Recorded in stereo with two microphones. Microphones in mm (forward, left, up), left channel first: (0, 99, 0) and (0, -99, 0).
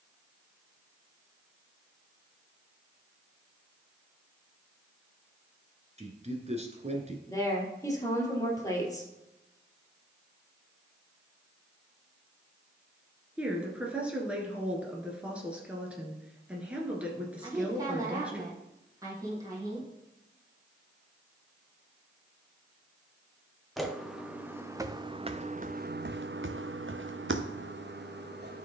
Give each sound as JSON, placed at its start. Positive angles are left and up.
{"t": 6.0, "sound": "a man speaking", "side_deg": -35, "distance_m": 1.3}
{"t": 7.3, "sound": "a woman speaking", "side_deg": 15, "distance_m": 3.0}
{"t": 13.4, "sound": "a woman speaking", "side_deg": -5, "distance_m": 1.9}
{"t": 17.4, "sound": "a woman speaking", "side_deg": -15, "distance_m": 4.5}
{"t": 23.8, "sound": "footsteps", "side_deg": 0, "distance_m": 1.3}